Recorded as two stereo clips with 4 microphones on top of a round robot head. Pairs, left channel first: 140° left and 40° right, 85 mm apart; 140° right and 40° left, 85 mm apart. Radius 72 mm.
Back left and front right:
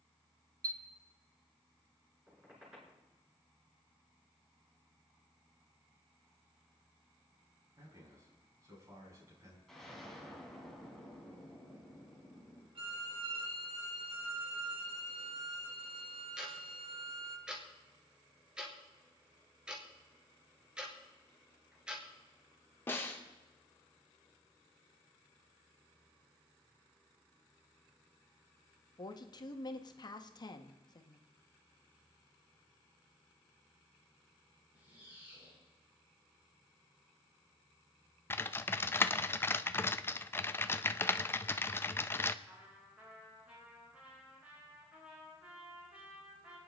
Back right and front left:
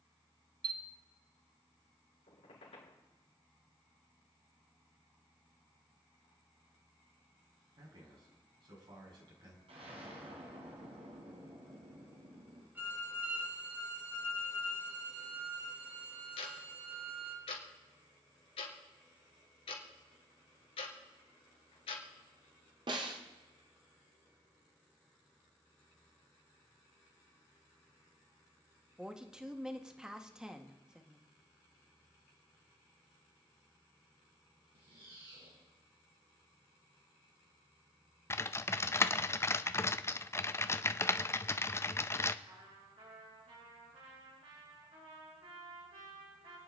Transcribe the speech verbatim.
Happiness. So far as it depends. Forty-two minutes past ten.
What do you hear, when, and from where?
0.6 s a chime: 5° left, 1.2 m
2.3 s a squeak: 125° right, 4 m
7.8 s a man speaking: 10° left, 6.5 m
9.7 s an explosion: 50° left, 3 m
12.8 s a violin: 25° right, 3.5 m
16.4 s ticking: 125° right, 2 m
22.9 s a snare drum: 70° left, 2.0 m
29.0 s a woman speaking: 120° left, 1.6 m
34.7 s a squeak: 30° left, 9 m
38.3 s typing on a keyboard: 175° right, 0.7 m
42.5 s a trumpet: 35° left, 9.5 m